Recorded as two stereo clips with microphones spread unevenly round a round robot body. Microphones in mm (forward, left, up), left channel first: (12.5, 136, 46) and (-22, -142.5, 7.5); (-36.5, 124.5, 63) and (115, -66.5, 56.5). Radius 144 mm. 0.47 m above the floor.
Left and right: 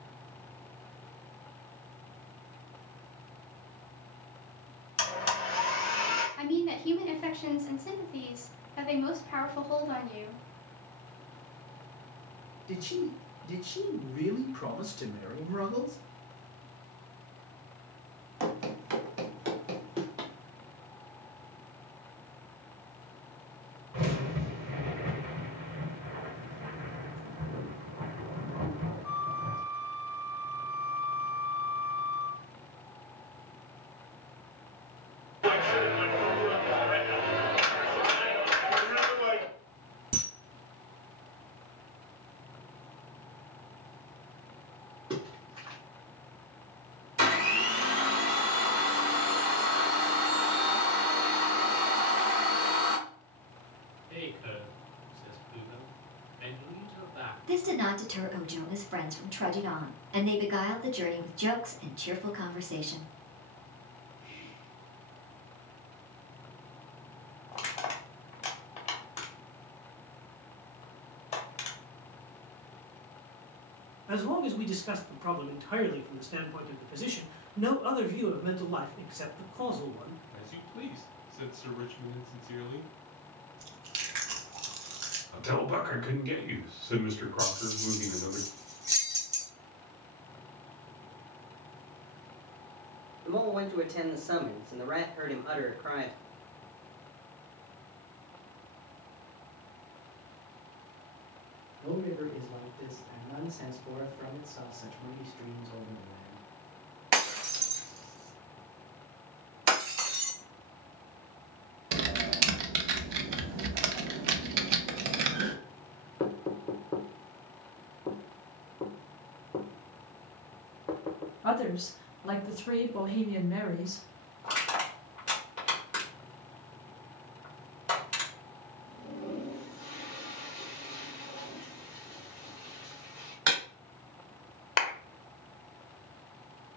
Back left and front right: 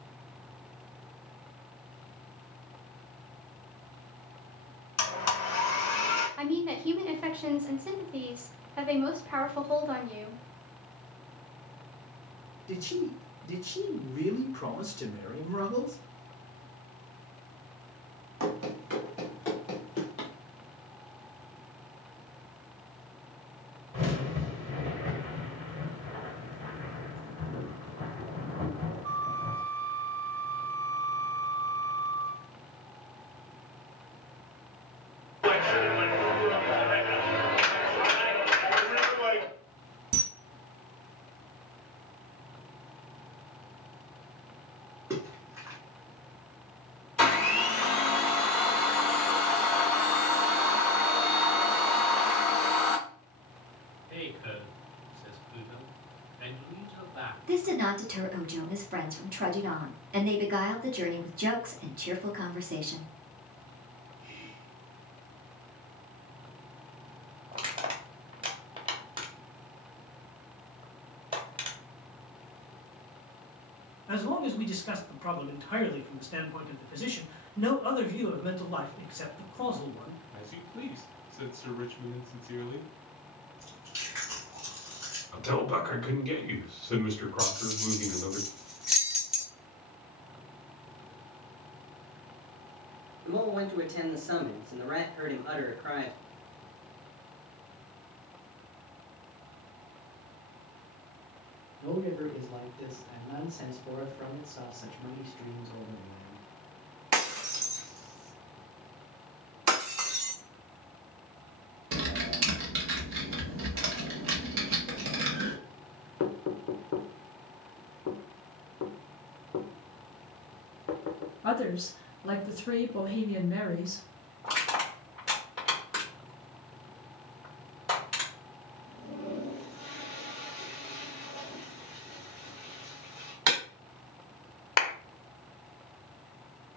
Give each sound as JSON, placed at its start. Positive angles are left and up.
{"t": 5.0, "sound": "a blender", "azimuth_deg": 155, "distance_m": 1.0}
{"t": 6.4, "sound": "a woman speaking", "azimuth_deg": 25, "distance_m": 0.9}
{"t": 12.7, "sound": "a man speaking", "azimuth_deg": 55, "distance_m": 1.2}
{"t": 18.4, "sound": "running footsteps", "azimuth_deg": -70, "distance_m": 0.7}
{"t": 23.9, "sound": "a crack", "azimuth_deg": -115, "distance_m": 1.2}
{"t": 29.0, "sound": "a flute", "azimuth_deg": -15, "distance_m": 0.6}
{"t": 35.4, "sound": "a clap", "azimuth_deg": -145, "distance_m": 1.9}
{"t": 40.1, "sound": "a camera shutter", "azimuth_deg": -55, "distance_m": 0.8}
{"t": 45.1, "sound": "a splash", "azimuth_deg": -110, "distance_m": 1.2}
{"t": 47.2, "sound": "a blender", "azimuth_deg": -145, "distance_m": 1.6}
{"t": 54.1, "sound": "a man speaking", "azimuth_deg": -140, "distance_m": 2.0}
{"t": 57.5, "sound": "a woman speaking", "azimuth_deg": -95, "distance_m": 1.0}
{"t": 64.2, "sound": "whispering", "azimuth_deg": -45, "distance_m": 0.9}
{"t": 67.5, "sound": "crushing", "azimuth_deg": 15, "distance_m": 0.9}
{"t": 74.1, "sound": "a man speaking", "azimuth_deg": -165, "distance_m": 1.5}
{"t": 80.3, "sound": "a man speaking", "azimuth_deg": 20, "distance_m": 1.3}
{"t": 83.6, "sound": "chewing", "azimuth_deg": -135, "distance_m": 0.5}
{"t": 85.3, "sound": "a man speaking", "azimuth_deg": -140, "distance_m": 1.8}
{"t": 87.4, "sound": "keys jangling", "azimuth_deg": -135, "distance_m": 0.8}
{"t": 93.2, "sound": "a man speaking", "azimuth_deg": -65, "distance_m": 1.1}
{"t": 101.8, "sound": "a man speaking", "azimuth_deg": -135, "distance_m": 1.8}
{"t": 107.1, "sound": "breaking glass", "azimuth_deg": -85, "distance_m": 0.7}
{"t": 111.9, "sound": "typing on a keyboard", "azimuth_deg": -100, "distance_m": 0.5}
{"t": 116.2, "sound": "knocking", "azimuth_deg": 165, "distance_m": 0.6}
{"t": 121.4, "sound": "a woman speaking", "azimuth_deg": 125, "distance_m": 1.1}
{"t": 124.4, "sound": "crushing", "azimuth_deg": -140, "distance_m": 1.8}
{"t": 128.9, "sound": "a toilet flushing", "azimuth_deg": -175, "distance_m": 1.5}
{"t": 133.5, "sound": "breaking glass", "azimuth_deg": -50, "distance_m": 1.2}
{"t": 134.8, "sound": "a clap", "azimuth_deg": 135, "distance_m": 0.6}